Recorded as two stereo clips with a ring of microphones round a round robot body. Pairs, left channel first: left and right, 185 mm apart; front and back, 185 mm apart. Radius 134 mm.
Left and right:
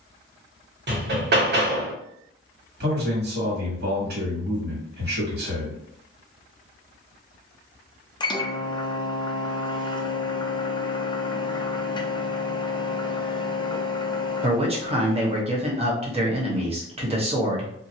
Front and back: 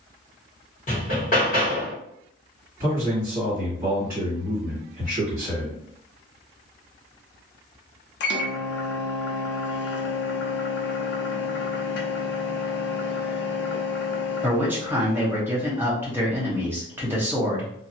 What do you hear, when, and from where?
0.9 s hammering: 60° right, 1.2 m
2.8 s a man speaking: 105° right, 1.8 m
8.2 s a microwave: 20° left, 0.7 m
14.4 s a man speaking: 110° right, 0.9 m